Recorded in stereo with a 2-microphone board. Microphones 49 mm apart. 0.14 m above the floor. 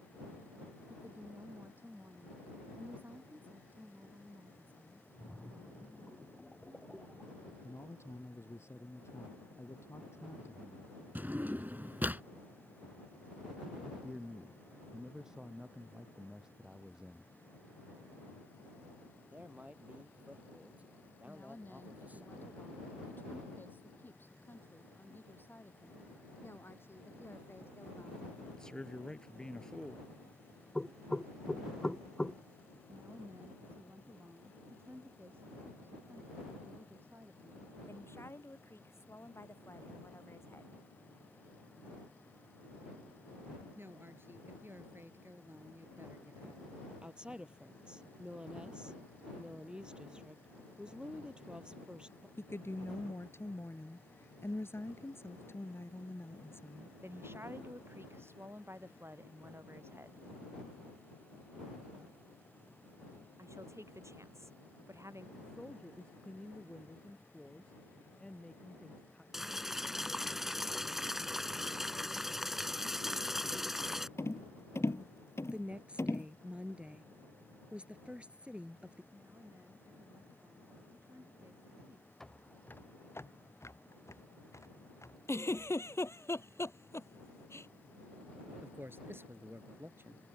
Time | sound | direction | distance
0.9 | a woman speaking | 40° right (ahead or behind) | ?
5.2 | a splash | 5° left (ahead or behind) | ?
7.6 | a man speaking | 65° left (ahead or behind) | ?
11.2 | a drawer | 40° right (ahead or behind) | ?
13.8 | a man speaking | 15° right (ahead or behind) | ?
19.3 | a man speaking | 30° right (ahead or behind) | ?
21.3 | a woman speaking | 45° left (ahead or behind) | ?
26.4 | a woman speaking | 50° left (ahead or behind) | ?
28.5 | a man speaking | 15° left (ahead or behind) | ?
30.8 | knocking | 10° left (ahead or behind) | ?
32.9 | a woman speaking | 50° right (ahead or behind) | ?
37.9 | a woman speaking | 60° left (ahead or behind) | ?
43.8 | a woman speaking | 50° right (ahead or behind) | ?
47.0 | a woman speaking | 20° right (ahead or behind) | ?
52.4 | a woman speaking | 55° left (ahead or behind) | ?
57.0 | a woman speaking | 55° right (ahead or behind) | ?
63.4 | a woman speaking | 80° right | ?
65.4 | a woman speaking | 20° left (ahead or behind) | ?
69.3 | boiling | 5° right (ahead or behind) | ?
74.2 | a rattle | 65° left (ahead or behind) | ?
75.5 | a woman speaking | 25° right (ahead or behind) | ?
79.1 | a woman speaking | 50° right (ahead or behind) | ?
82.2 | footsteps | 10° left (ahead or behind) | ?
85.3 | a giggle | 70° left (ahead or behind) | ?
88.6 | a man speaking | 50° right (ahead or behind) | ?